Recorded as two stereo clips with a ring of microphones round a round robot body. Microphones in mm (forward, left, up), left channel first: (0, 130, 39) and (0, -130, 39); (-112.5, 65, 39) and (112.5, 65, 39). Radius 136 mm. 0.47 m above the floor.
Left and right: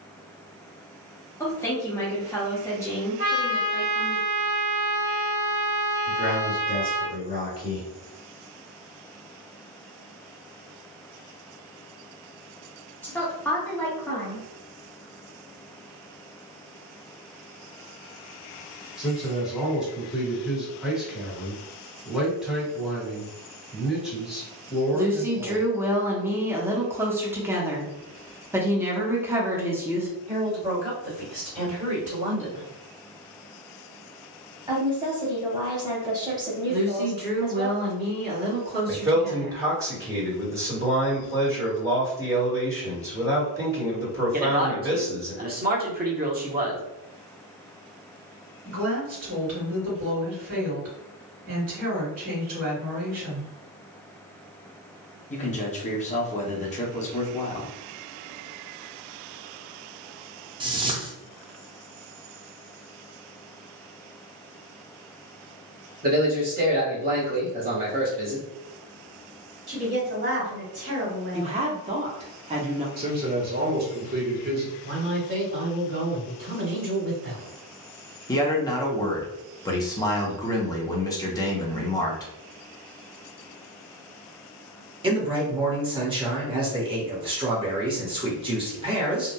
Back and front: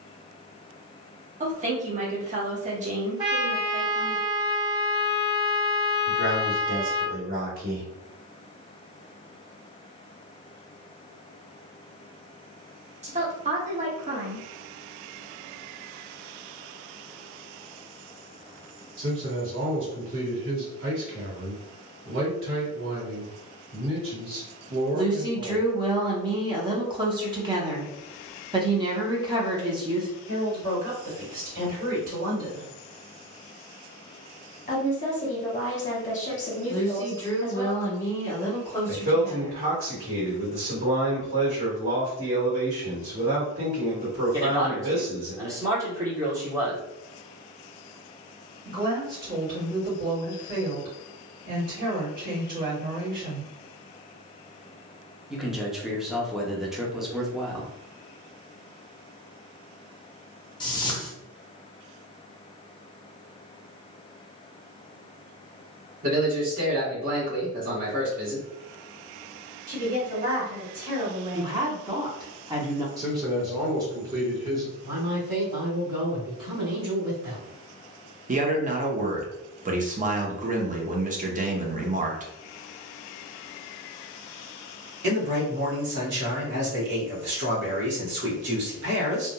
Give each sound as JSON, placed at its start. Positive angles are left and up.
{"t": 1.4, "sound": "a woman speaking", "azimuth_deg": 20, "distance_m": 0.9}
{"t": 3.2, "sound": "a trumpet", "azimuth_deg": -60, "distance_m": 1.4}
{"t": 6.1, "sound": "a man speaking", "azimuth_deg": 25, "distance_m": 1.6}
{"t": 13.0, "sound": "a woman speaking", "azimuth_deg": 15, "distance_m": 1.2}
{"t": 19.0, "sound": "a man speaking", "azimuth_deg": -5, "distance_m": 1.5}
{"t": 24.9, "sound": "a woman speaking", "azimuth_deg": -25, "distance_m": 0.8}
{"t": 30.3, "sound": "a woman speaking", "azimuth_deg": -35, "distance_m": 1.9}
{"t": 34.7, "sound": "a woman speaking", "azimuth_deg": -150, "distance_m": 0.9}
{"t": 36.7, "sound": "a woman speaking", "azimuth_deg": -110, "distance_m": 1.5}
{"t": 38.9, "sound": "a man speaking", "azimuth_deg": -30, "distance_m": 1.5}
{"t": 44.3, "sound": "a man speaking", "azimuth_deg": -65, "distance_m": 1.0}
{"t": 48.6, "sound": "a woman speaking", "azimuth_deg": -40, "distance_m": 1.9}
{"t": 55.3, "sound": "a man speaking", "azimuth_deg": 85, "distance_m": 0.7}
{"t": 60.6, "sound": "a whoosh", "azimuth_deg": -135, "distance_m": 0.6}
{"t": 66.0, "sound": "a man speaking", "azimuth_deg": -45, "distance_m": 1.3}
{"t": 69.7, "sound": "a woman speaking", "azimuth_deg": -45, "distance_m": 2.0}
{"t": 71.3, "sound": "a woman speaking", "azimuth_deg": -50, "distance_m": 0.8}
{"t": 73.0, "sound": "a man speaking", "azimuth_deg": -65, "distance_m": 1.2}
{"t": 74.8, "sound": "a man speaking", "azimuth_deg": -50, "distance_m": 1.9}
{"t": 78.3, "sound": "a man speaking", "azimuth_deg": 25, "distance_m": 0.8}
{"t": 85.0, "sound": "a man speaking", "azimuth_deg": -25, "distance_m": 1.2}